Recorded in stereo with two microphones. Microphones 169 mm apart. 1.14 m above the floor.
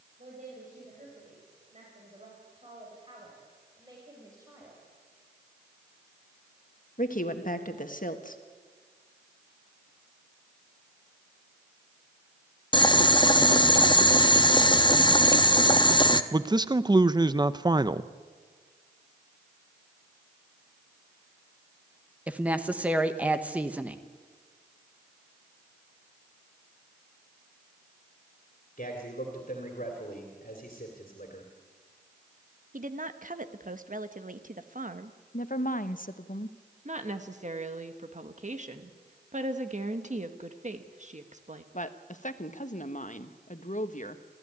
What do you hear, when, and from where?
0.2 s a woman speaking: 50° right (ahead or behind), 6 m; by 4.8 s 15° right (ahead or behind), 5.5 m
7.0 s a woman speaking: 55° left (ahead or behind), 1.7 m
12.7 s boiling: 30° left (ahead or behind), 0.8 m
16.3 s a man speaking: 25° right (ahead or behind), 0.6 m
22.3 s a woman speaking: 10° right (ahead or behind), 1.0 m
28.8 s a man speaking: 55° left (ahead or behind), 3 m
32.7 s a woman speaking: 55° right (ahead or behind), 1.1 m
35.3 s a woman speaking: 55° left (ahead or behind), 1.0 m
36.9 s a woman speaking: 45° right (ahead or behind), 1.3 m
41.7 s a woman speaking: 50° left (ahead or behind), 1.2 m